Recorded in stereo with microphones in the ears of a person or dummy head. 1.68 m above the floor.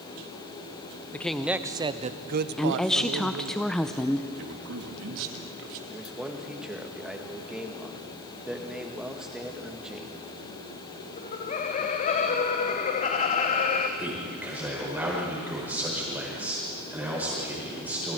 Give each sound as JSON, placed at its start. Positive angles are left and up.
{"t": 1.1, "sound": "a man speaking", "side_deg": 10, "distance_m": 1.0}
{"t": 2.6, "sound": "a woman speaking", "side_deg": 5, "distance_m": 0.8}
{"t": 4.4, "sound": "a man speaking", "side_deg": -70, "distance_m": 2.5}
{"t": 5.9, "sound": "a man speaking", "side_deg": 0, "distance_m": 2.5}
{"t": 11.2, "sound": "laughter", "side_deg": 35, "distance_m": 1.3}
{"t": 14.0, "sound": "a man speaking", "side_deg": -5, "distance_m": 8.0}